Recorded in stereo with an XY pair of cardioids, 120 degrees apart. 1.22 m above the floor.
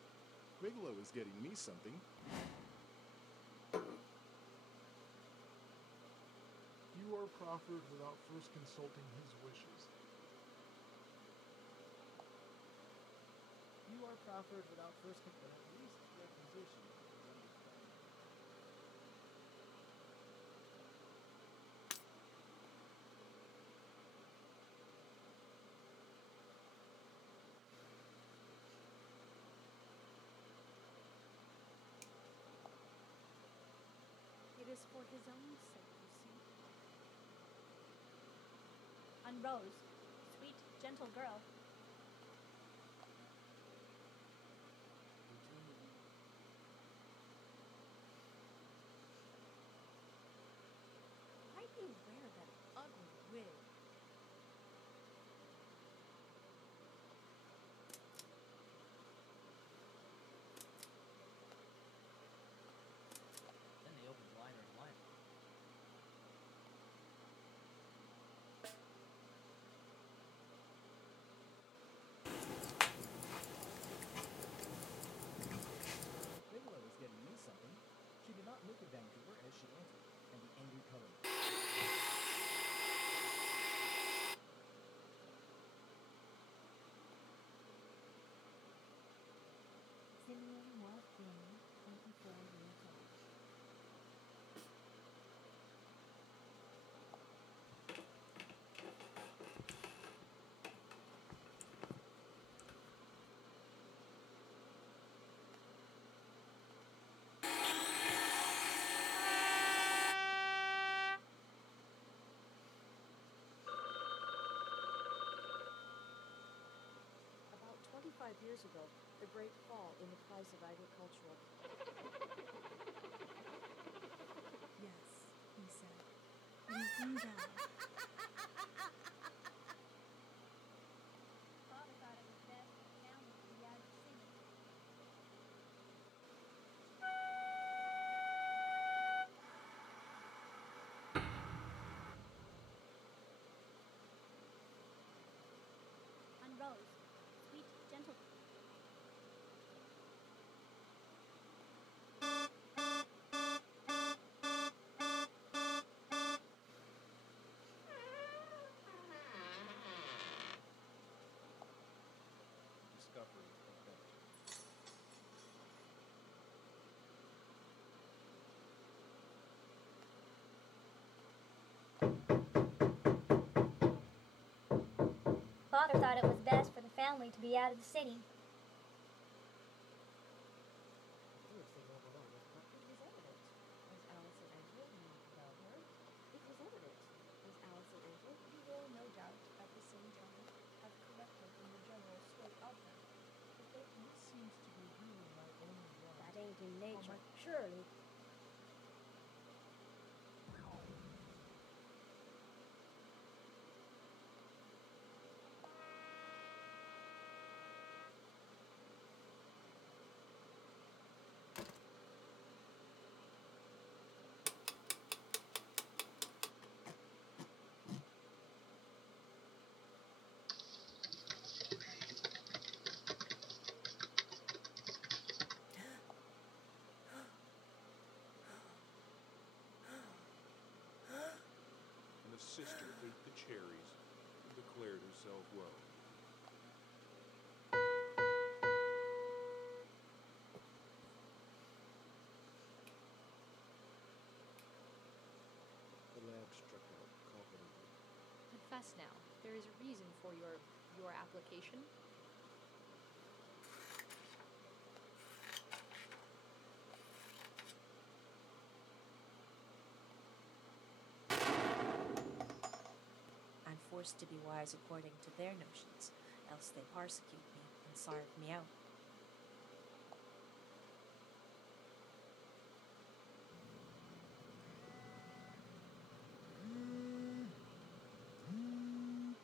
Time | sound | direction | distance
0.6 | a man speaking | straight ahead | 0.5 m
2.2 | a whoosh | 70° left | 1.1 m
3.7 | dishes clattering | 40° left | 0.6 m
6.9 | a man speaking | 40° right | 0.9 m
13.9 | a man speaking | 55° left | 0.8 m
15.4 | a man speaking | 60° left | 0.9 m
21.9 | breaking glass | 65° left | 0.8 m
32.0 | a finger snap | 30° right | 0.9 m
34.6 | a woman speaking | straight ahead | 0.5 m
39.2 | a woman speaking | 55° left | 0.8 m
45.3 | a man speaking | 70° right | 0.7 m
51.5 | a woman speaking | 10° left | 0.7 m
57.9 | a camera shutter | straight ahead | 0.6 m
63.8 | a man speaking | 60° left | 0.9 m
68.6 | a snare drum | 45° right | 0.6 m
72.2 | ticking | 30° left | 0.5 m
76.5 | a man speaking | 15° left | 0.7 m
81.2 | a blender | 10° left | 0.5 m
90.2 | a woman speaking | 70° left | 1.0 m
94.6 | a snare drum | 35° right | 0.6 m
97.7 | a squeak | 50° left | 0.6 m
107.4 | a blender | 50° left | 0.6 m
109.1 | a trumpet | 5° right | 0.8 m
113.7 | a phone ringing | 55° left | 0.7 m
117.5 | a woman speaking | 55° left | 0.7 m
121.6 | a zipper | straight ahead | 0.6 m
124.8 | a woman speaking | 25° right | 1.0 m
126.7 | laughter | 45° right | 0.8 m
131.7 | a woman speaking | 25° left | 0.7 m
137.0 | a flute | 20° left | 0.6 m
139.3 | breathing | 20° right | 1.0 m
141.2 | an explosion | 45° right | 0.9 m
146.4 | a woman speaking | 40° right | 0.5 m
152.2 | an alarm | straight ahead | 0.5 m
157.9 | a squeak | 70° left | 0.8 m
162.8 | a man speaking | 55° left | 0.8 m
164.3 | keys jangling | 20° right | 0.9 m
172.0 | hammering | 35° left | 0.6 m
175.7 | a woman speaking | 30° right | 1.0 m
181.3 | a man speaking | 65° left | 0.7 m
182.7 | a woman speaking | 65° left | 0.9 m
186.3 | a woman speaking | 60° left | 0.7 m
188.5 | a woman speaking | 35° right | 1.0 m
193.9 | a woman speaking | 65° left | 1.0 m
196.2 | a woman speaking | 45° left | 0.7 m
200.5 | an explosion | 60° left | 0.9 m
205.6 | a trumpet | 70° left | 0.9 m
211.6 | a door slam | 60° left | 0.8 m
214.5 | ticking | 5° right | 0.5 m
216.6 | tape being pulled | 65° left | 1.1 m
220.5 | typing on a keyboard | 30° right | 0.6 m
225.7 | a gasp | 25° left | 0.7 m
232.2 | a man speaking | 55° left | 0.6 m
237.7 | a piano | 10° right | 0.6 m
240.5 | a finger snap | 35° right | 1.0 m
246.1 | a man speaking | 25° left | 0.6 m
248.5 | a woman speaking | 15° right | 0.7 m
253.6 | scissors | 70° left | 1.0 m
261.3 | a gunshot | 30° right | 0.7 m
263.6 | a woman speaking | 55° right | 0.8 m
268.1 | a cowbell | 35° left | 0.7 m
273.5 | a phone buzzing | 40° left | 0.5 m